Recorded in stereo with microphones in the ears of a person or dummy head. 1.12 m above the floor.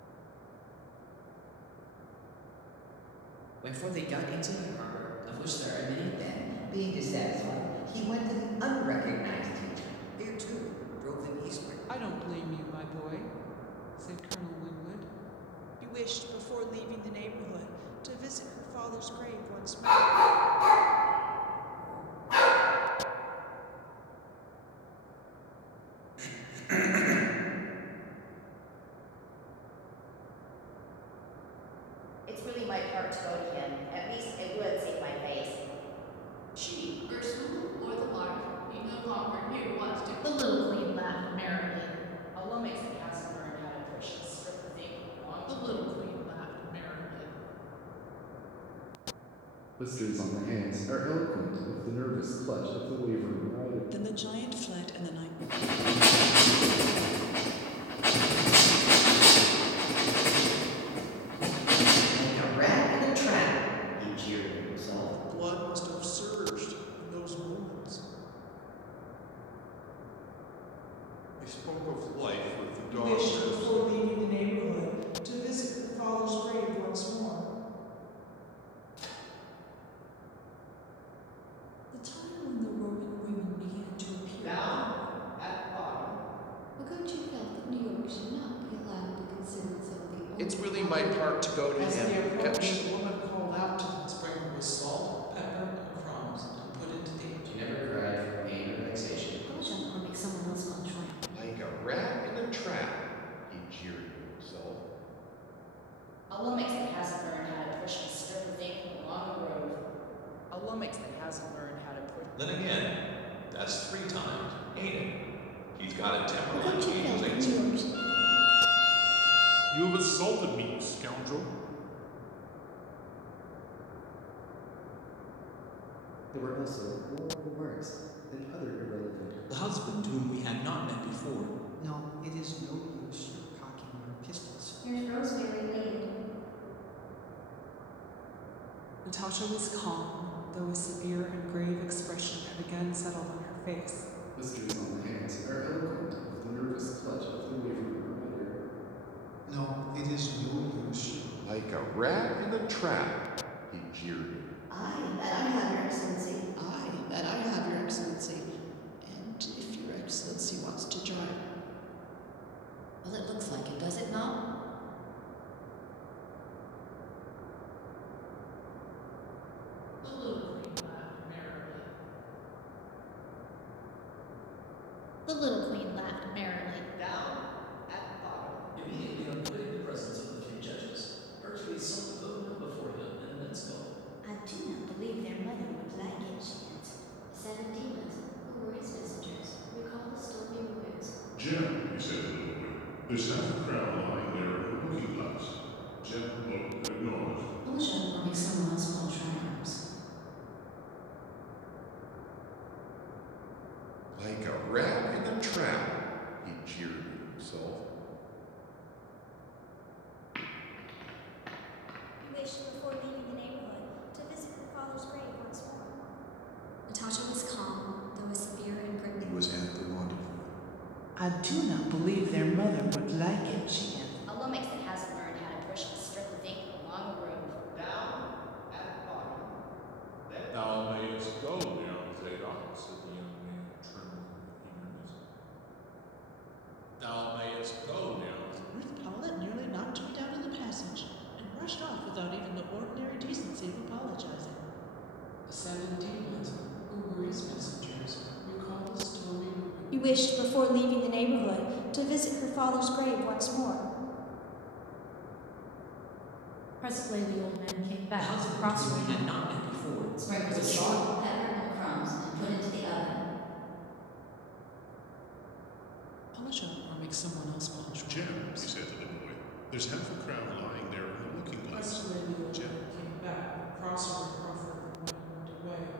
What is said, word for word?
Before they got into the harbor of which there are many men, being dissatisfied, he went to the unrecognized teacher. There, too, drove them eastward. I don't blame you, my boy, said Colonel Winwood. He wished, before leaving the neighborhood, to visit her father's grave once more. It's really my part to go to him. At least it would save my face. She, Ursula, or the lark, need no longer near what to do. The little queen laughed merrily. Allah makes the castle learn how to push and strip the thing along. The little queen laughed merrily. Blisters on the hands are eloquent with the nervous clutch of the wavering rider. Then the giant fled and the night. Spoke of life with the dog. He wished, before leaving the neighborhood, to visit her father's grave once more. The time when the Roman women began to appear. Down at the bottom. Okochi felt that New York should not be allowed to consider itself the only. It's really my part to go to As him. As they approached, the woman called out to them, sprinkled with salt, pepper, and crumbs, and put into the. She never cried for pain or vexation. I wish I could make someone else on track. Like a rat in a trap, he jeered to himself. Allah makes the hasn't learn how to push and strip the thing along the road. Allah makes the hasn't learn how to push. Then again, that's three times, ain't it? He's got a temper like angels, ain't he? You have assaulted me, scoundrel. There were also more remarks than other irrelevant. The husband whom we had not met before. No, it is no use your cocking your pistols. Here's Rosemary Lane. Natasha was calm, though a severe and grave expression had again settled on her face. Blisters on the hands are eloquent of the nervous clutch of the wavering rider. No, it is no use. Like a rat in a trap, he jeered. I that I have, Your Excellency. I that I have, Your Excellency. And if Your Excellency wants to join. Well, it looks like it, does it not? The little queen laughed merrily. The little queen laughed merrily. Down at the bottom. Immediately on quitting the presence of the three judges, Hercules saw the boat before him and then skull. I do not believe their mother would like it, Chance. The seven demons, who were his visitors, recall the stormy winds. Jem, he said to the woman, there's half a crown lying there in the looking glass. Jem looked and acknowledged. I wish I would make someone else fall triumphs. Like a rat in a trap, he jeered at himself. He wished before leaving the neighborhood to visit her father's grave once more. Natasha was calm, though a severe and grim. He was amply wonderful. I do not believe their mother would like it, she answered. Allah makes the hasn't learned how to push and strip the thing along the road. Down at the bottom. Then thou mayest go, young Zadok, said the young man, trembling with eagerness. Thou mayest go, young. Ruth Powlett nearly knocked me down in the passage and rushed off without even the ordinary decency of apologizing. The seven demons, who were his messengers, recalled the story. He wished, before leaving the neighborhood, to visit her father's grave once more. Presently, the old man came back. The husband across whom we had not met before. Sprinkled with salt, pepper, and crumbs, and put into the oven. Polish up or make someone else polish. Jem, he said to the boy, there's half a crown lying there in the looking glass. Presently, the old man came back. Crossword Crawford went away.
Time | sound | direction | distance
3.6 | a man speaking | 30° right (ahead or behind) | 0.7 m
6.2 | a man speaking | 15° right (ahead or behind) | 1.3 m
10.2 | a man speaking | 60° right (ahead or behind) | 1.1 m
11.9 | a woman speaking | centre (ahead or behind) | 0.7 m
15.8 | a woman speaking | 55° right (ahead or behind) | 0.5 m
19.8 | a dog barking | 75° left (ahead or behind) | 2 m
26.2 | throat clearing | 60° right (ahead or behind) | 0.9 m
32.3 | a woman speaking | 10° right (ahead or behind) | 1.1 m
36.6 | a woman speaking | 85° right | 1.8 m
40.2 | a woman speaking | 15° left (ahead or behind) | 1.6 m
42.4 | a woman speaking | 10° left (ahead or behind) | 1.7 m
45.5 | a woman speaking | 85° left | 1.1 m
49.8 | a man speaking | 5° right (ahead or behind) | 0.6 m
53.9 | a woman speaking | 40° left (ahead or behind) | 0.6 m
55.4 | breathing | 10° left (ahead or behind) | 0.6 m
62.1 | a man speaking | 75° left (ahead or behind) | 1.7 m
65.1 | a woman speaking | 45° right (ahead or behind) | 0.9 m
71.4 | a man speaking | 70° left (ahead or behind) | 0.9 m
72.9 | a woman speaking | 65° left (ahead or behind) | 1.8 m
79.0 | a microwave | 60° left (ahead or behind) | 1.1 m
81.9 | a woman speaking | 75° left (ahead or behind) | 1.1 m
84.4 | a man speaking | 15° left (ahead or behind) | 2.5 m
86.8 | a woman speaking | 20° right (ahead or behind) | 0.7 m
90.4 | a woman speaking | 5° left (ahead or behind) | 0.7 m
91.8 | a woman speaking | 45° left (ahead or behind) | 1.0 m
94.1 | a woman speaking | 65° right (ahead or behind) | 2 m
97.5 | a man speaking | 60° right (ahead or behind) | 2 m
99.5 | a woman speaking | 5° right (ahead or behind) | 1.0 m
101.3 | a man speaking | 5° left (ahead or behind) | 1.2 m
106.3 | a woman speaking | 35° right (ahead or behind) | 1.1 m
110.5 | a woman speaking | 20° left (ahead or behind) | 0.5 m
112.4 | a man speaking | 20° right (ahead or behind) | 1.3 m
116.5 | a woman speaking | 30° right (ahead or behind) | 0.7 m
117.9 | a violin | 15° left (ahead or behind) | 1.2 m
119.7 | a man speaking | 10° right (ahead or behind) | 0.6 m
126.3 | a man speaking | 20° left (ahead or behind) | 0.7 m
129.5 | a man speaking | 20° left (ahead or behind) | 0.8 m
131.8 | a man speaking | 5° right (ahead or behind) | 0.8 m
134.8 | a woman speaking | 30° left (ahead or behind) | 1.9 m
139.1 | a woman speaking | 10° right (ahead or behind) | 0.5 m
144.4 | a man speaking | 50° right (ahead or behind) | 1.7 m
149.5 | a man speaking | 60° right (ahead or behind) | 1.5 m
151.4 | a man speaking | 15° right (ahead or behind) | 0.5 m
154.7 | a woman speaking | 10° right (ahead or behind) | 1.5 m
156.6 | a woman speaking | 30° right (ahead or behind) | 0.7 m
163.0 | a woman speaking | 50° right (ahead or behind) | 0.9 m
170.0 | a woman speaking | 20° left (ahead or behind) | 2 m
175.3 | a woman speaking | 30° left (ahead or behind) | 0.5 m
177.0 | a man speaking | 50° left (ahead or behind) | 1.0 m
178.8 | a man speaking | 40° left (ahead or behind) | 1.7 m
184.2 | a woman speaking | 5° left (ahead or behind) | 1.1 m
187.3 | a woman speaking | centre (ahead or behind) | 1.6 m
191.3 | a man speaking | 50° left (ahead or behind) | 1.0 m
197.7 | a woman speaking | 60° right (ahead or behind) | 1.7 m
204.1 | a man speaking | 50° right (ahead or behind) | 0.8 m
210.3 | typing on a keyboard | centre (ahead or behind) | 0.5 m
212.2 | a woman speaking | 55° left (ahead or behind) | 0.8 m
216.9 | a woman speaking | 70° right (ahead or behind) | 1.2 m
219.2 | a man speaking | 20° left (ahead or behind) | 0.8 m
221.2 | a woman speaking | 5° right (ahead or behind) | 0.7 m
224.3 | a woman speaking | 5° right (ahead or behind) | 1.1 m
227.8 | a man speaking | 5° left (ahead or behind) | 2.5 m
230.5 | a man speaking | 15° right (ahead or behind) | 0.6 m
237.0 | a man speaking | 60° right (ahead or behind) | 1.2 m
238.7 | a woman speaking | 25° right (ahead or behind) | 0.8 m
245.5 | a woman speaking | 20° left (ahead or behind) | 1.6 m
249.9 | a woman speaking | 25° left (ahead or behind) | 0.5 m
256.8 | a woman speaking | 15° left (ahead or behind) | 0.7 m
258.2 | a man speaking | 5° left (ahead or behind) | 1.4 m
260.2 | a woman speaking | 35° right (ahead or behind) | 1.4 m
266.3 | a woman speaking | 70° left (ahead or behind) | 0.7 m
268.1 | a man speaking | 55° left (ahead or behind) | 0.7 m
271.7 | a woman speaking | 35° right (ahead or behind) | 0.9 m